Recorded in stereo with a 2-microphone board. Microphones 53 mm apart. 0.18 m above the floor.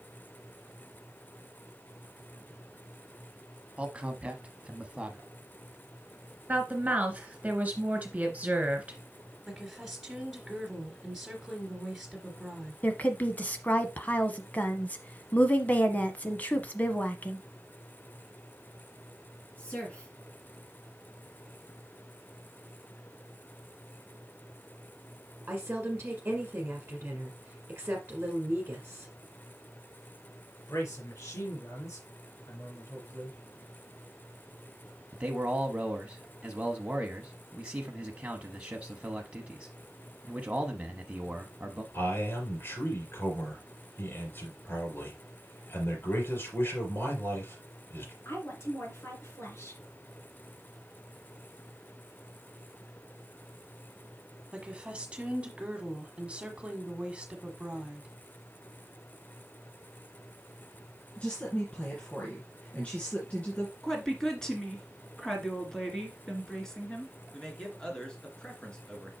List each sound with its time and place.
3.8 s a man speaking: 20° right (ahead or behind), 1.1 m
6.5 s a woman speaking: 25° right (ahead or behind), 2 m
9.5 s a woman speaking: 5° right (ahead or behind), 2.5 m
12.8 s a woman speaking: 30° left (ahead or behind), 1.1 m
19.6 s a woman speaking: 30° left (ahead or behind), 2.5 m
25.5 s a woman speaking: 30° right (ahead or behind), 1.5 m
30.7 s a man speaking: 60° left (ahead or behind), 3.5 m
35.1 s a man speaking: 20° right (ahead or behind), 1.0 m
41.9 s a man speaking: 40° left (ahead or behind), 3.5 m
48.2 s a woman speaking: 55° left (ahead or behind), 3.5 m
54.5 s a woman speaking: 20° right (ahead or behind), 1.6 m
61.2 s a woman speaking: 25° left (ahead or behind), 2 m
63.8 s a woman speaking: 10° left (ahead or behind), 2.5 m
67.3 s a man speaking: 15° left (ahead or behind), 2.5 m